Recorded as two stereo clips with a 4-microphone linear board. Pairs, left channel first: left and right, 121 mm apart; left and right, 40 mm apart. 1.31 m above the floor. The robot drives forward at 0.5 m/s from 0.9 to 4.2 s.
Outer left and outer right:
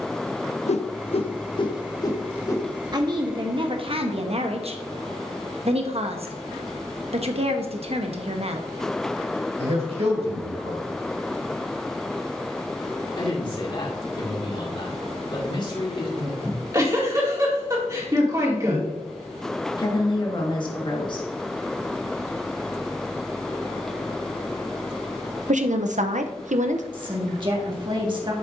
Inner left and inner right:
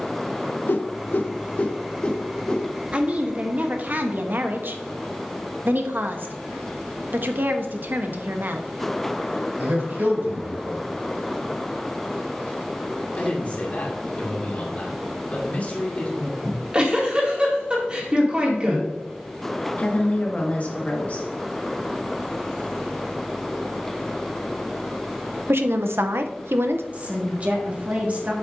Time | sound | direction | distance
0.7 | a whoosh | 60° left (ahead or behind) | 0.5 m
2.9 | a woman speaking | 35° right (ahead or behind) | 1.3 m
9.6 | a man speaking | 60° right (ahead or behind) | 3.5 m
13.2 | a man speaking | 40° left (ahead or behind) | 2 m
16.4 | a giggle | 30° right (ahead or behind) | 2.5 m
19.8 | a woman speaking | 40° left (ahead or behind) | 1.7 m
25.5 | a woman speaking | 80° right | 0.6 m
26.9 | a woman speaking | 40° right (ahead or behind) | 1.7 m